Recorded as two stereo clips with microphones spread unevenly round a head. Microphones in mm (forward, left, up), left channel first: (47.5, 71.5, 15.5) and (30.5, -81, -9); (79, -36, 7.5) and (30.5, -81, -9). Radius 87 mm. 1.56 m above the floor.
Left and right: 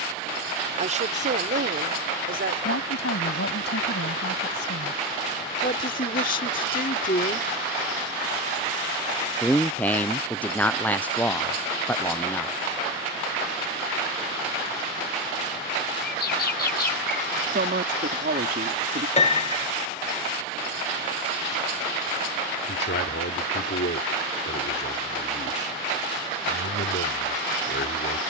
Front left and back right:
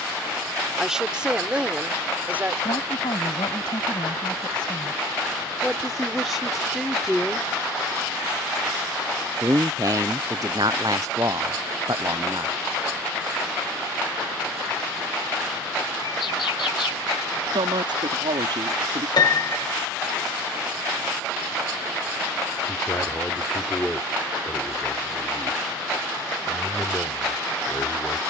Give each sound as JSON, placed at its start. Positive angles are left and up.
{"t": 0.8, "sound": "a woman speaking", "azimuth_deg": -50}
{"t": 2.6, "sound": "a woman speaking", "azimuth_deg": 85}
{"t": 5.6, "sound": "a woman speaking", "azimuth_deg": 130}
{"t": 9.4, "sound": "a man speaking", "azimuth_deg": 170}
{"t": 16.0, "sound": "a bird", "azimuth_deg": 55}
{"t": 17.5, "sound": "a woman speaking", "azimuth_deg": -140}
{"t": 19.2, "sound": "a piano", "azimuth_deg": 35}
{"t": 22.7, "sound": "a man speaking", "azimuth_deg": 115}